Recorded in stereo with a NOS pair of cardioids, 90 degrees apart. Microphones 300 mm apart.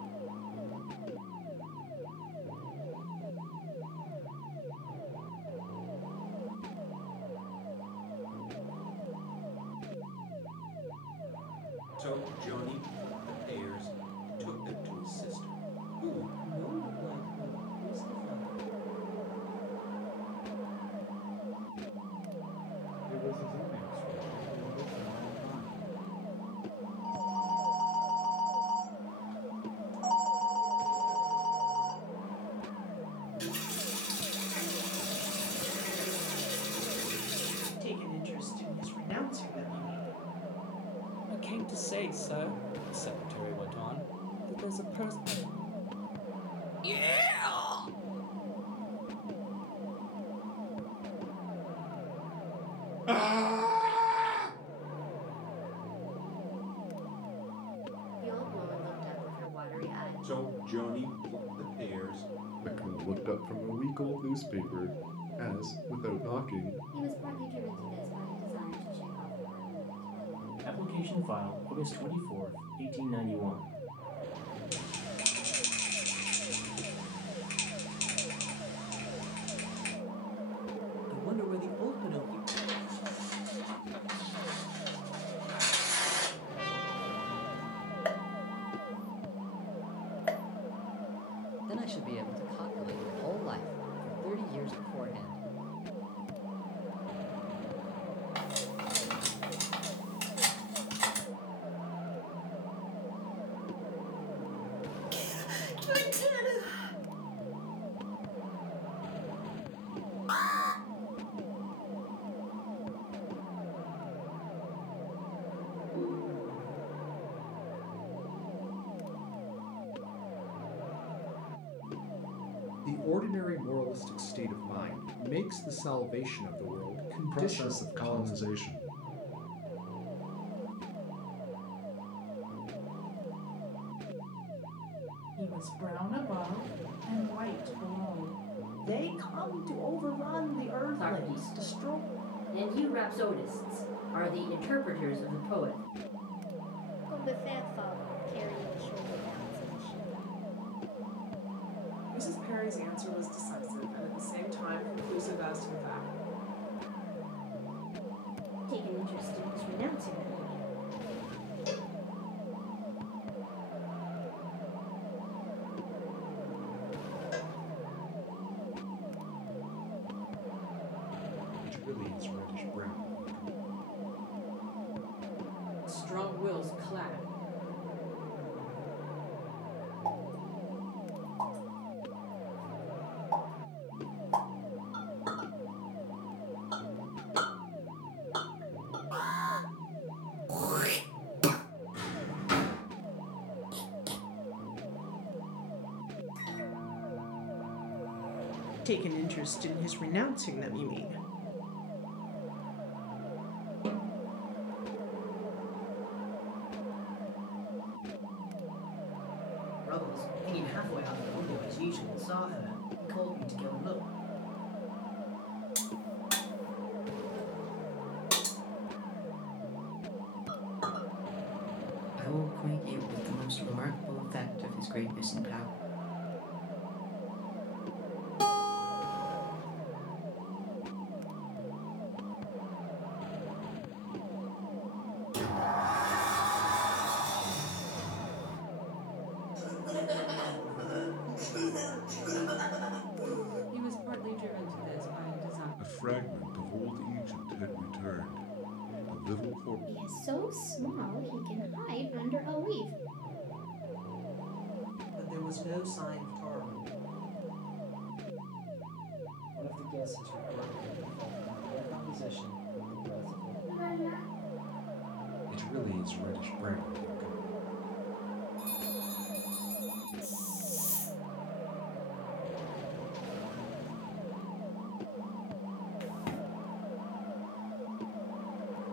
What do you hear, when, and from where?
12.0 s a man speaking: 40° left, 1.4 m
16.4 s a woman speaking: 20° right, 2.5 m
23.1 s a man speaking: 45° left, 0.7 m
27.0 s a phone ringing: 5° right, 1.9 m
33.2 s a running tap: straight ahead, 2.0 m
37.8 s a woman speaking: 50° left, 2.0 m
41.3 s a man speaking: 20° left, 0.6 m
45.3 s a snare drum: 65° left, 0.6 m
46.8 s a shout: 15° left, 0.5 m
53.1 s a scream: 5° right, 1.6 m
58.2 s a woman speaking: 65° right, 1.4 m
60.2 s a man speaking: straight ahead, 1.4 m
62.6 s a man speaking: straight ahead, 1.0 m
66.9 s a woman speaking: 25° left, 1.7 m
70.7 s a man speaking: 5° right, 1.7 m
74.7 s a bell: 55° left, 1.4 m
81.1 s a man speaking: 65° right, 0.6 m
82.5 s tearing paper: 10° right, 1.4 m
86.5 s a trumpet: 5° left, 2 m
88.0 s a pop: 5° left, 0.6 m
91.7 s a man speaking: 5° left, 0.7 m
98.3 s cutlery clinking: 10° right, 2.5 m
105.1 s a sneeze: 45° right, 0.9 m
110.3 s an alarm: 65° left, 0.9 m
115.9 s a ringtone: 65° right, 1.5 m
122.8 s a man speaking: 35° left, 0.6 m
127.3 s a man speaking: 50° left, 0.8 m
135.4 s a woman speaking: 5° right, 1.1 m
138.8 s a woman speaking: 15° left, 1.1 m
141.0 s a man speaking: 50° left, 1.3 m
147.1 s a woman speaking: 25° left, 0.6 m
152.1 s a woman speaking: 60° right, 1.3 m
158.7 s a woman speaking: 35° right, 0.5 m
161.7 s a cowbell: 65° left, 1.3 m
167.3 s a cowbell: 45° left, 0.8 m
171.6 s a man speaking: 25° right, 0.8 m
175.9 s a woman speaking: 15° right, 2 m
180.1 s a pop: 10° right, 2.0 m
184.9 s a clink: 35° right, 1.6 m
189.1 s an alarm: 5° left, 1.6 m
190.5 s throat clearing: 55° right, 0.8 m
191.9 s a drawer: 50° left, 2.5 m
193.7 s writing: 15° right, 0.8 m
196.3 s a microwave: 15° left, 1.3 m
198.8 s a woman speaking: 40° left, 0.6 m
203.8 s a snare drum: 20° right, 0.6 m
209.8 s a man speaking: 55° left, 2 m
215.8 s a crack: 5° left, 2 m
220.5 s a clink: 30° right, 1.6 m
222.2 s a man speaking: 5° left, 1.2 m
228.4 s a guitar: 15° left, 1.4 m
235.3 s a sliding door: 40° right, 1.3 m
239.6 s laughter: 30° right, 1.1 m
243.7 s a woman speaking: 45° right, 1.1 m
245.8 s a man speaking: 45° left, 0.7 m
249.9 s a woman speaking: 25° right, 1.0 m
255.2 s a woman speaking: 10° right, 2 m
259.6 s a man speaking: 25° right, 1.4 m
263.7 s a child speaking: 35° left, 1.8 m
265.5 s a man speaking: 15° right, 1.0 m
268.6 s a bell: 30° right, 1.7 m
270.2 s a hiss: 10° left, 1.1 m
276.0 s a crack: 65° left, 1.2 m